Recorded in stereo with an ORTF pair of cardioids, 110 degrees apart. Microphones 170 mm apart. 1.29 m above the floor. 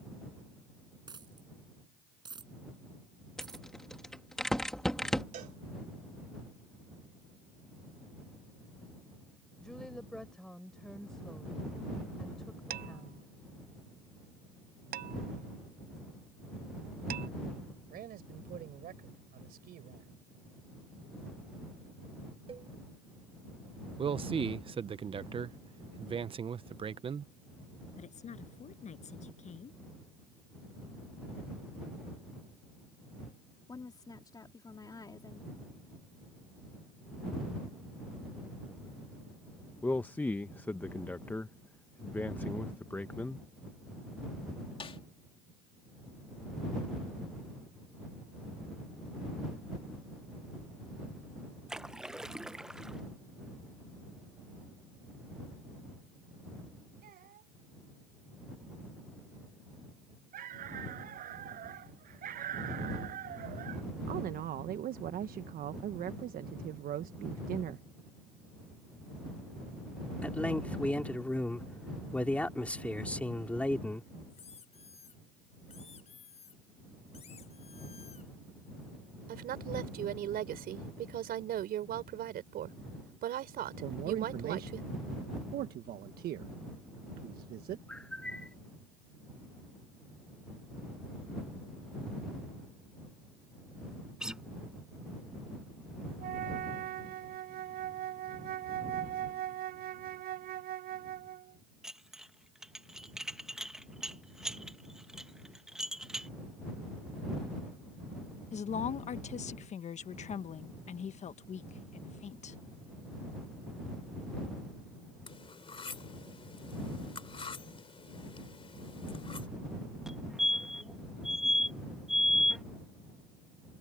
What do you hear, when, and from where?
1.1 s a dropped coin: 25° right
3.4 s a rattle: 5° left
5.3 s a cowbell: 50° right
9.6 s a woman speaking: 5° left
12.7 s dishes clattering: 70° right
17.9 s a man speaking: 65° right
22.5 s a cowbell: 35° right
24.0 s a man speaking: 35° right
28.0 s a woman speaking: 45° left
33.7 s a woman speaking: 25° left
39.8 s a man speaking: 10° left
44.8 s a snare drum: 35° left
51.7 s a splash: 5° right
57.0 s a child speaking: 60° right
60.3 s a dog barking: 60° right
64.1 s a woman speaking: 60° right
70.2 s a man speaking: 10° left
74.3 s a squeak: 40° left
79.3 s a woman speaking: 65° right
83.8 s a man speaking: 65° right
87.9 s a bird: 5° left
94.2 s a guitar: 5° right
96.2 s a flute: 65° right
101.8 s dishes clattering: 5° right
108.5 s a woman speaking: 45° left
115.3 s cutlery clinking: 30° left
120.1 s a fire alarm: 5° right